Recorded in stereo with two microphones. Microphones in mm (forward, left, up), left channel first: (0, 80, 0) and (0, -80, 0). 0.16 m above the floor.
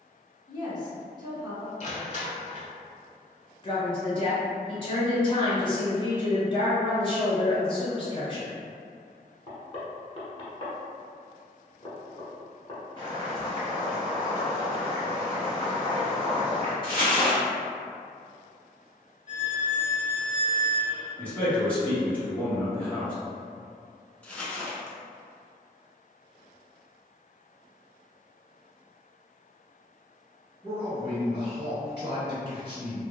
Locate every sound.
0.5 s a woman speaking: 30° right (ahead or behind), 1.2 m
1.8 s crushing: 45° left (ahead or behind), 0.6 m
3.6 s a woman speaking: 35° left (ahead or behind), 1.3 m
9.5 s knocking: 35° left (ahead or behind), 0.9 m
13.0 s boiling: 30° left (ahead or behind), 1.9 m
16.8 s crumpling: 35° right (ahead or behind), 1.4 m
19.3 s a violin: 60° left (ahead or behind), 0.8 m
21.2 s a man speaking: 10° left (ahead or behind), 1.1 m
24.2 s crumpling: 10° left (ahead or behind), 0.5 m
30.6 s a man speaking: 30° right (ahead or behind), 2.0 m